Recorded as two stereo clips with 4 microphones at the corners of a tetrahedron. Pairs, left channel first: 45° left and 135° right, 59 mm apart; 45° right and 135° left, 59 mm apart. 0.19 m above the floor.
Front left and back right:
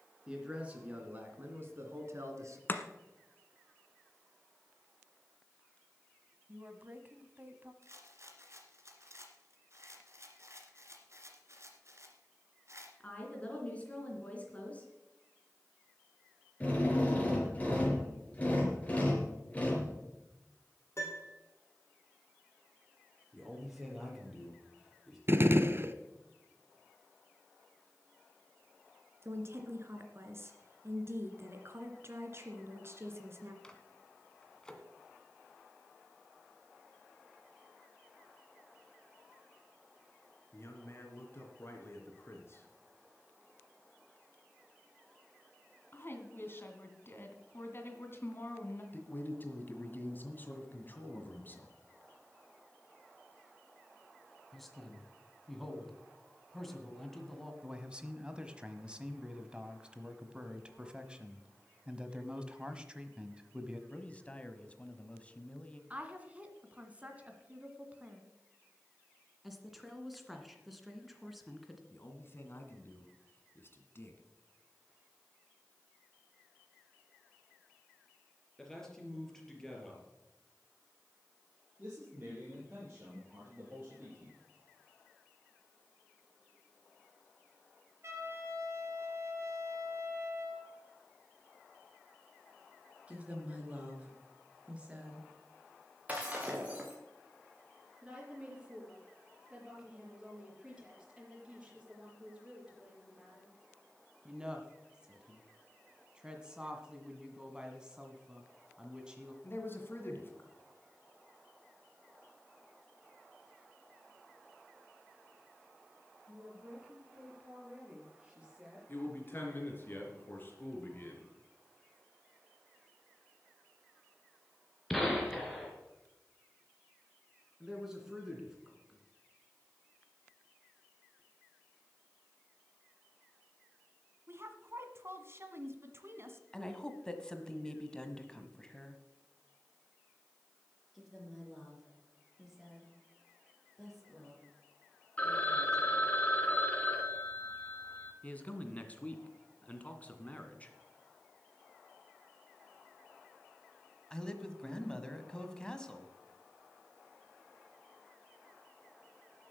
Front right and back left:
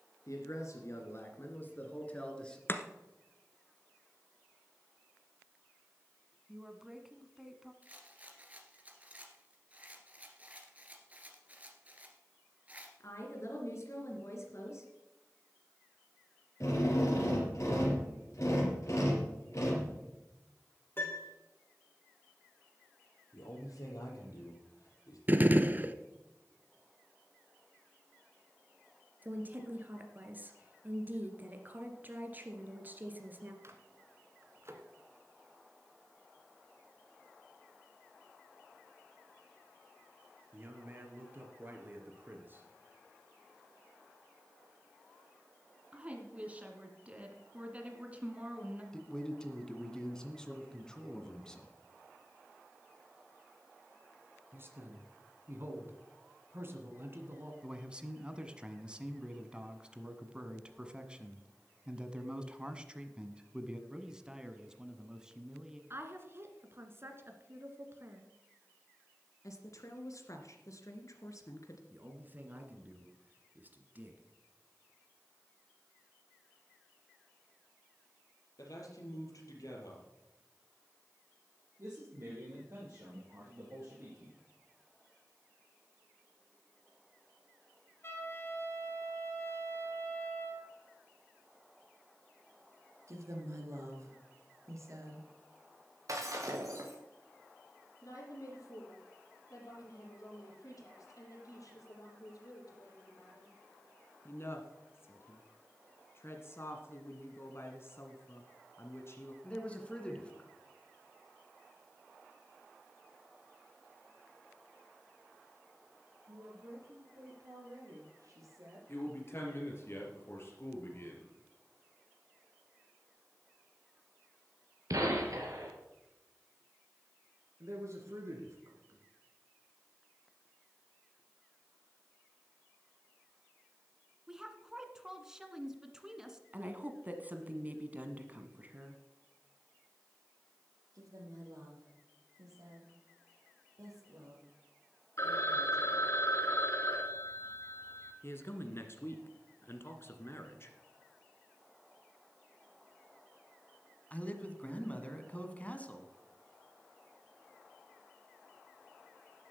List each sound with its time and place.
0.3 s a man speaking: 60° right, 2.5 m; by 2.6 s 125° right, 2.5 m
2.7 s chopping: straight ahead, 1.2 m
6.5 s a woman speaking: 150° right, 1.4 m
7.8 s a rattle: 165° right, 2 m
13.0 s a woman speaking: 15° right, 3 m
16.6 s a drill: 15° right, 4 m
21.0 s a piano: 5° left, 4.5 m
23.3 s a man speaking: 45° right, 5 m
25.3 s a gunshot: 175° right, 0.7 m
29.2 s a woman speaking: 170° right, 2 m
33.6 s a microwave: 120° left, 1.5 m
40.5 s a man speaking: 85° left, 3 m
45.9 s a woman speaking: 75° left, 2 m
48.9 s a man speaking: 25° left, 1.8 m
54.5 s a man speaking: 130° left, 2 m
57.6 s a man speaking: straight behind, 1.2 m
63.9 s a man speaking: 75° left, 1.0 m
65.9 s a woman speaking: 165° left, 2 m
69.4 s a woman speaking: 45° right, 2 m
71.9 s a man speaking: 85° left, 1.8 m
78.6 s a man speaking: 35° right, 4 m
81.8 s a man speaking: 170° left, 4.5 m
88.0 s a trumpet: 95° right, 3.5 m
93.1 s a woman speaking: 160° left, 4 m
96.1 s breaking glass: 160° left, 3 m
98.0 s a woman speaking: 55° right, 5.5 m
104.2 s a woman speaking: 65° right, 1.3 m
109.4 s a man speaking: 20° left, 2.0 m
116.3 s a woman speaking: 155° left, 4 m
118.9 s a man speaking: 5° right, 4 m
124.9 s a gunshot: 130° left, 3 m
127.6 s a man speaking: 145° left, 2.5 m
134.3 s a woman speaking: 150° right, 1.5 m
136.5 s a woman speaking: 110° left, 1.3 m
140.9 s a woman speaking: 140° left, 5 m
145.2 s a phone ringing: 15° right, 1.8 m
148.2 s a man speaking: 15° right, 1.7 m
154.1 s a man speaking: 15° right, 1.4 m